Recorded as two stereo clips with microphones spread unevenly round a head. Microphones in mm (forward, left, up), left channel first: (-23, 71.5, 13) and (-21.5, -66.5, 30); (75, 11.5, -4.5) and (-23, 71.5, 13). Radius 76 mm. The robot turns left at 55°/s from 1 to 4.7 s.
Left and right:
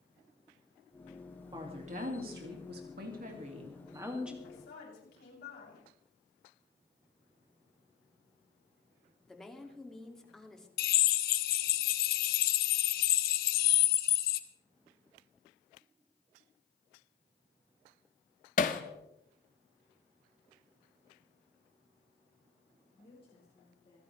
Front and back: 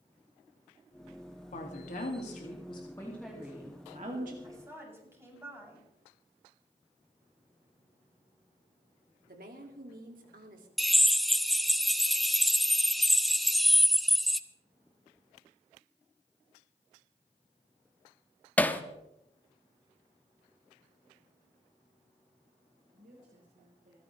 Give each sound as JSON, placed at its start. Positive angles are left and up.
{"t": 1.5, "sound": "a woman speaking", "azimuth_deg": -20, "distance_m": 2.0}
{"t": 4.4, "sound": "a woman speaking", "azimuth_deg": 90, "distance_m": 7.5}
{"t": 9.3, "sound": "a woman speaking", "azimuth_deg": 175, "distance_m": 2.5}
{"t": 10.8, "sound": "a drill", "azimuth_deg": 60, "distance_m": 0.7}
{"t": 18.6, "sound": "hammering", "azimuth_deg": 50, "distance_m": 1.1}
{"t": 22.9, "sound": "a woman speaking", "azimuth_deg": 145, "distance_m": 4.0}